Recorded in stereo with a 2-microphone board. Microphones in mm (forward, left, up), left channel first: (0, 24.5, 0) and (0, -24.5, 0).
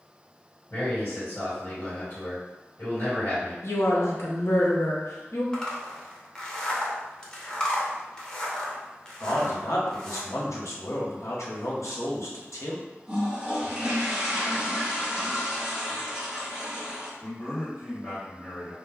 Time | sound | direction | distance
0.7 | a man speaking | 55° left (ahead or behind) | 1.5 m
3.6 | a woman speaking | 65° left (ahead or behind) | 0.7 m
5.5 | a zipper | 15° left (ahead or behind) | 0.5 m
9.2 | a man speaking | 80° left | 0.7 m
13.1 | a toilet flushing | 20° right (ahead or behind) | 1.2 m
17.2 | a man speaking | 35° left (ahead or behind) | 0.9 m